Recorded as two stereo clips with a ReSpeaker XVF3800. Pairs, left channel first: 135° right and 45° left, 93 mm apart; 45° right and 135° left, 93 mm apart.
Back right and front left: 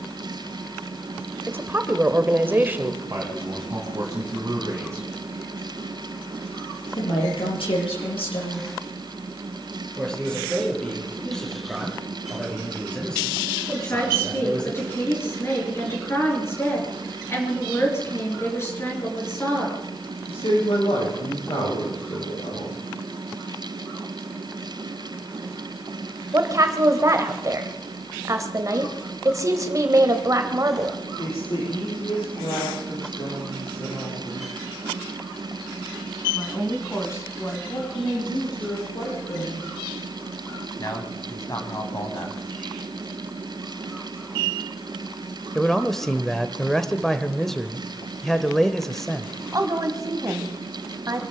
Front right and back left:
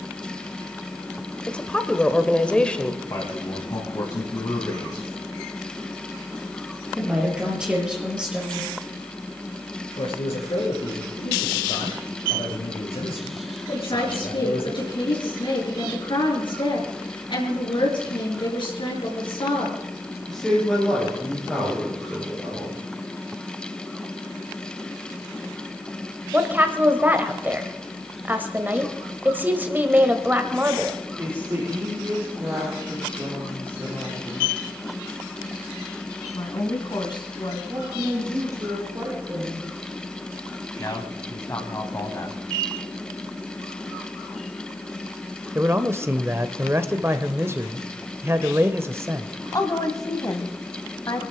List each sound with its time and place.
1.5 s a woman speaking: 15° left, 1.3 m
3.1 s a man speaking: 5° right, 2.5 m
7.0 s a woman speaking: 145° right, 6 m
10.0 s a man speaking: 55° right, 5.5 m
13.7 s a woman speaking: 75° right, 5.5 m
20.3 s a man speaking: 130° right, 8 m
26.3 s a woman speaking: 75° left, 1.3 m
31.2 s a woman speaking: 160° right, 7 m
36.4 s a woman speaking: 75° right, 2 m
37.7 s a woman speaking: 170° right, 8 m
40.8 s a man speaking: 95° right, 1.9 m
45.5 s a man speaking: 140° left, 0.9 m
49.5 s a woman speaking: 5° right, 1.9 m